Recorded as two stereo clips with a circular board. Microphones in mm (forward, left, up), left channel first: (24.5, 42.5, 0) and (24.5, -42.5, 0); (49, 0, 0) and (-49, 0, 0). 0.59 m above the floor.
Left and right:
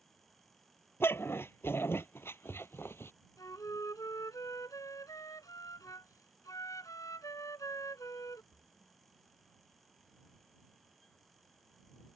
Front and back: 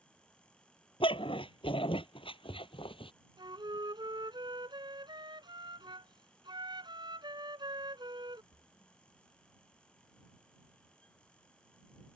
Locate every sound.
1.0 s a dog barking: 30° left
3.4 s a flute: 140° left
8.5 s a splash: 10° right